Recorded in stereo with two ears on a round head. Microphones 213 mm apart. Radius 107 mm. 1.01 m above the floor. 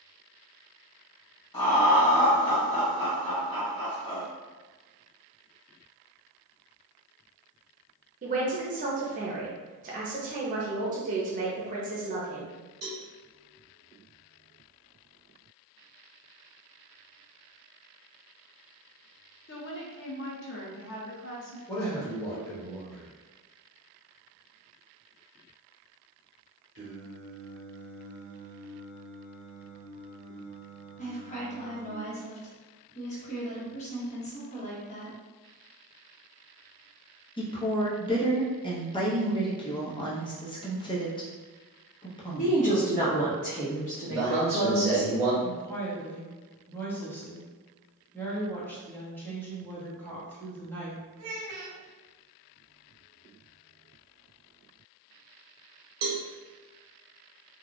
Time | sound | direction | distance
1.5 | laughter | 20° left (ahead or behind) | 0.8 m
8.2 | a man speaking | 35° right (ahead or behind) | 0.6 m
12.8 | a cowbell | 45° right (ahead or behind) | 1.2 m
19.5 | a woman speaking | 50° left (ahead or behind) | 0.8 m
21.7 | a man speaking | 15° left (ahead or behind) | 1.1 m
26.8 | singing | 55° right (ahead or behind) | 0.9 m
31.0 | a woman speaking | 30° left (ahead or behind) | 0.9 m
37.4 | a woman speaking | 20° left (ahead or behind) | 0.7 m
42.4 | a woman speaking | 35° left (ahead or behind) | 0.9 m
44.1 | a man speaking | 30° right (ahead or behind) | 1.9 m
45.4 | a woman speaking | 10° left (ahead or behind) | 1.0 m
51.2 | a child speaking | 70° right (ahead or behind) | 0.8 m
56.0 | a cowbell | 75° right (ahead or behind) | 0.6 m